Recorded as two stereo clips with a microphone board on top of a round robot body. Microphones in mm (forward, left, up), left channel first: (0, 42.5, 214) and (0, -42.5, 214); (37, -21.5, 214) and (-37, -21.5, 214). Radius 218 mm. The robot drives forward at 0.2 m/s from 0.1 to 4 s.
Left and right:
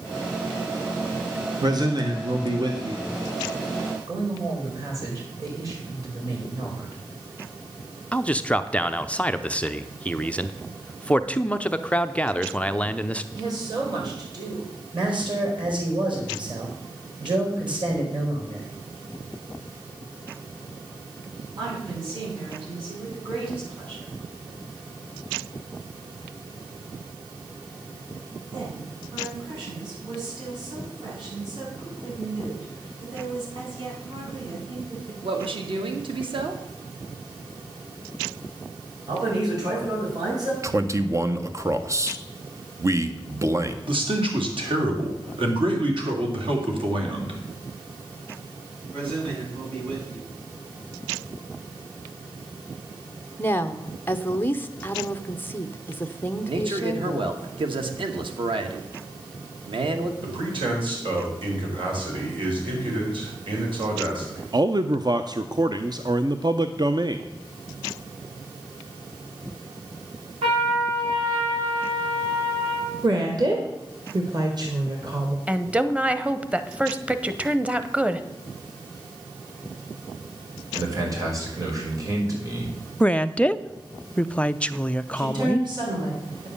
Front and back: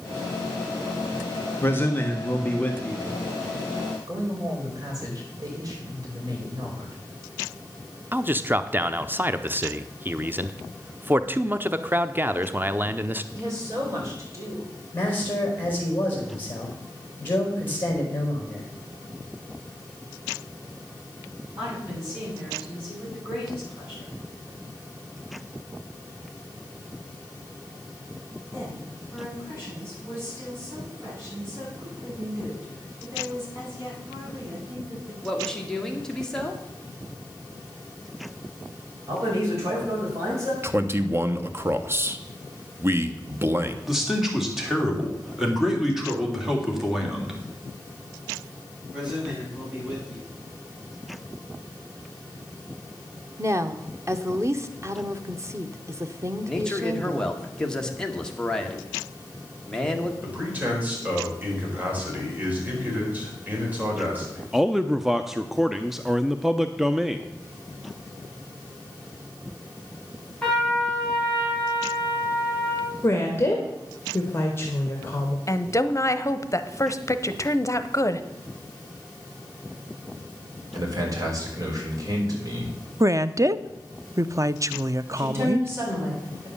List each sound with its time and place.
1.6 s a man speaking: 55° right, 1.4 m; by 3.0 s 70° right, 1.3 m
4.1 s a man speaking: 140° right, 4 m
8.1 s a man speaking: 150° left, 0.9 m
13.3 s a woman speaking: 130° right, 4.5 m
14.9 s a man speaking: 65° right, 4 m
21.6 s a woman speaking: 115° right, 8 m
28.5 s a woman speaking: 120° right, 8 m
35.2 s a woman speaking: 80° right, 1.8 m
39.1 s a man speaking: 130° right, 6.5 m
40.6 s a man speaking: 130° right, 1.2 m
43.9 s a man speaking: 95° right, 2.5 m
48.9 s a man speaking: 105° right, 7.5 m
53.4 s a woman speaking: 150° left, 1.1 m
56.5 s a man speaking: 80° right, 1.6 m
60.2 s a man speaking: 110° right, 4 m
64.5 s a man speaking: 95° right, 0.7 m
70.4 s a trumpet: 80° right, 3 m
73.0 s a woman speaking: 55° right, 1.8 m
75.5 s a woman speaking: 20° right, 1.1 m
80.7 s a man speaking: 140° right, 4 m
83.0 s a woman speaking: 160° left, 0.7 m
85.2 s a woman speaking: 125° right, 3.5 m